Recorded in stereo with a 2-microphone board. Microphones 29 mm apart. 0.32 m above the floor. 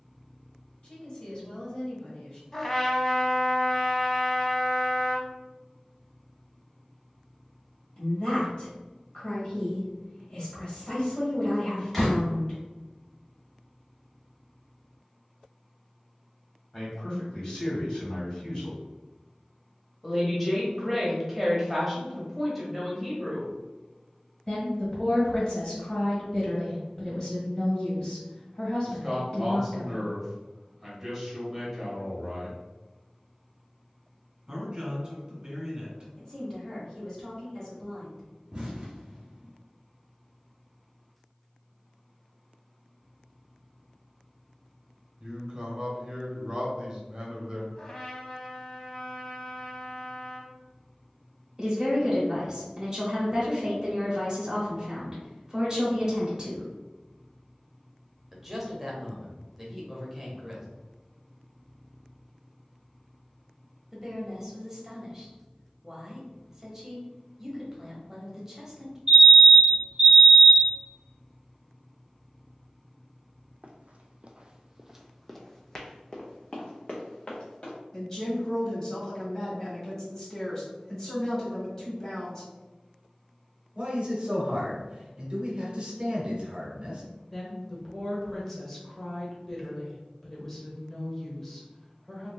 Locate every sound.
0.8 s a woman speaking: 35° left (ahead or behind), 1.3 m
2.5 s a trumpet: 15° left (ahead or behind), 0.5 m
8.0 s a woman speaking: 35° left (ahead or behind), 1.7 m
11.9 s a door slam: 10° left (ahead or behind), 1.5 m
16.7 s a man speaking: 25° left (ahead or behind), 2.0 m
20.0 s a woman speaking: centre (ahead or behind), 1.3 m
24.5 s a woman speaking: 20° left (ahead or behind), 1.9 m
28.8 s a man speaking: centre (ahead or behind), 1.6 m
34.5 s a man speaking: 30° right (ahead or behind), 1.5 m
36.2 s a woman speaking: 25° left (ahead or behind), 1.8 m
38.5 s an explosion: 25° right (ahead or behind), 1.3 m
45.2 s a man speaking: 30° right (ahead or behind), 1.0 m
47.8 s a trumpet: 25° left (ahead or behind), 0.8 m
51.6 s a woman speaking: 20° right (ahead or behind), 1.1 m
58.3 s a man speaking: 10° right (ahead or behind), 0.9 m
63.9 s a woman speaking: 15° right (ahead or behind), 1.1 m
69.1 s a fire alarm: 10° right (ahead or behind), 1.9 m
73.6 s running footsteps: 65° right (ahead or behind), 0.7 m; by 77.8 s 40° left (ahead or behind), 1.7 m
77.9 s a woman speaking: 15° left (ahead or behind), 1.7 m
83.8 s a man speaking: 40° right (ahead or behind), 1.0 m
87.3 s a woman speaking: 10° left (ahead or behind), 1.0 m